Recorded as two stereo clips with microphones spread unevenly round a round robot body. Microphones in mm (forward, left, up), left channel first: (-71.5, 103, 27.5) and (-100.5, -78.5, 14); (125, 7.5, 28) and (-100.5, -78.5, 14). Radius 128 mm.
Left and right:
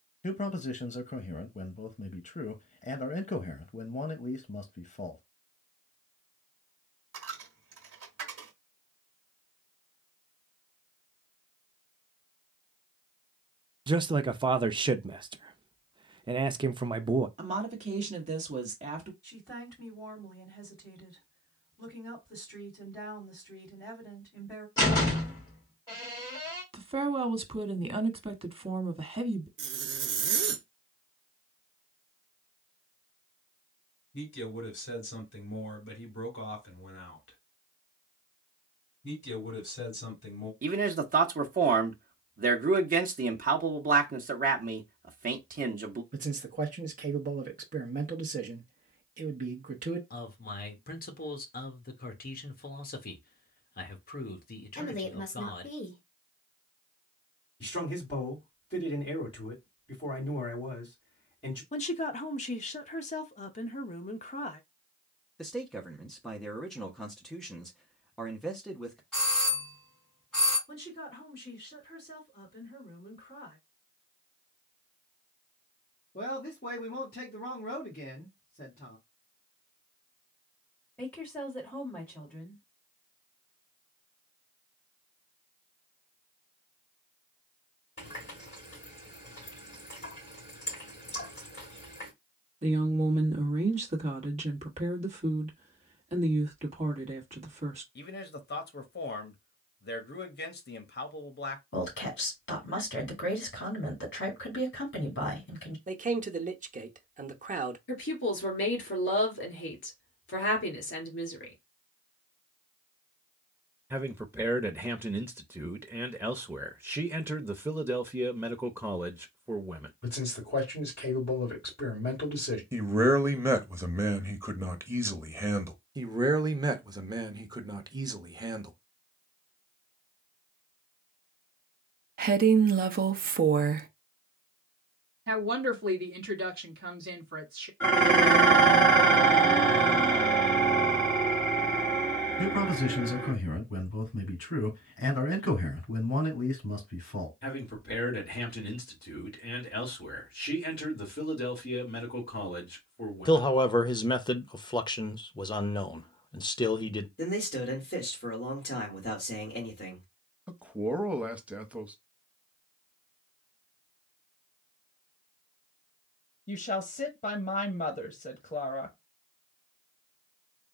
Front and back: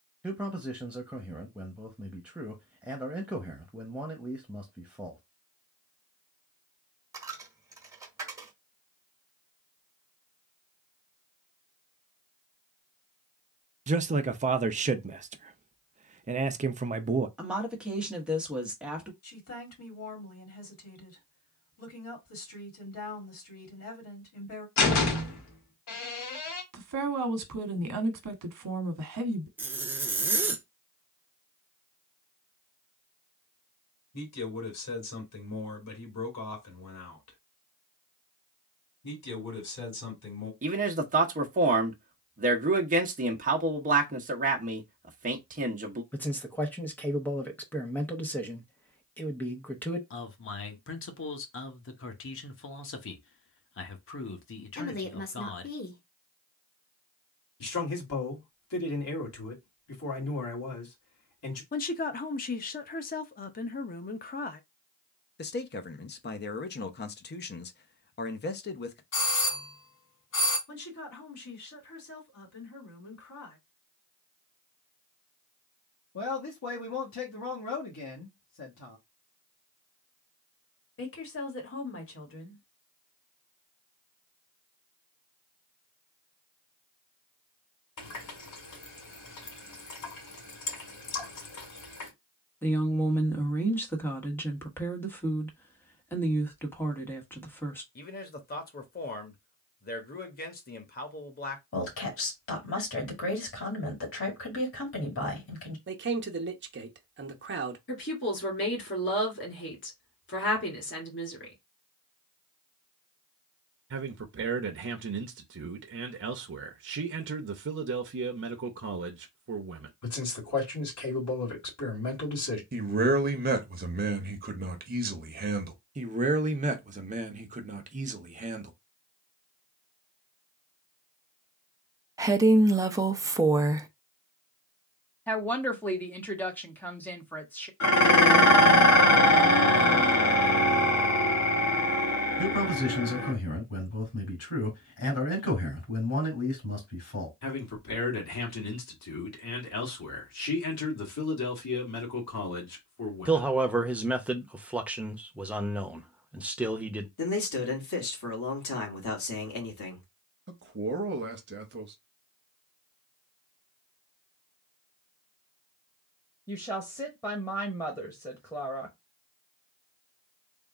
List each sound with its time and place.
0.2 s a man speaking: 120° left, 0.7 m
7.1 s a dropped coin: 80° right, 1.3 m
13.9 s a man speaking: 135° right, 0.5 m
17.4 s a woman speaking: 80° right, 1.3 m
19.2 s a woman speaking: straight ahead, 1.8 m
24.8 s a door slam: 5° left, 1.4 m
26.7 s a woman speaking: 155° right, 1.2 m
29.6 s a zipper: 75° right, 0.6 m
34.1 s a man speaking: 45° left, 2 m
39.0 s a man speaking: 20° left, 2.5 m
40.6 s a man speaking: 115° right, 0.9 m
46.1 s a man speaking: 65° right, 0.8 m
50.1 s a man speaking: 45° left, 0.9 m
54.8 s a woman speaking: 50° left, 1.1 m
57.6 s a man speaking: 10° left, 2 m
61.7 s a woman speaking: 50° left, 0.6 m
65.4 s a man speaking: 10° right, 0.7 m
69.1 s a doorbell: 10° right, 1.9 m
70.7 s a woman speaking: 15° left, 2.5 m
76.2 s a man speaking: 30° left, 1.1 m
81.0 s a woman speaking: 5° right, 1.7 m
88.0 s a running tap: 15° left, 2.5 m
92.6 s a woman speaking: 60° right, 1.3 m
98.0 s a man speaking: 70° left, 1.0 m
101.7 s a woman speaking: 55° left, 2 m
105.9 s a man speaking: 130° right, 0.9 m
107.9 s a woman speaking: 65° left, 2 m
113.9 s a man speaking: 175° right, 0.6 m
120.0 s a man speaking: 15° left, 2 m
122.7 s a man speaking: 160° right, 0.9 m
126.0 s a man speaking: 140° right, 0.8 m
132.2 s a woman speaking: 85° right, 0.6 m
135.3 s a woman speaking: 65° right, 1.2 m
137.8 s dishes clattering: 5° right, 1.0 m
142.4 s a man speaking: 55° left, 2 m
147.4 s a man speaking: 35° left, 1.9 m
153.2 s a man speaking: 130° left, 0.6 m
157.2 s a man speaking: 30° left, 1.8 m
160.5 s a man speaking: 175° right, 0.9 m
166.5 s a woman speaking: 95° left, 0.9 m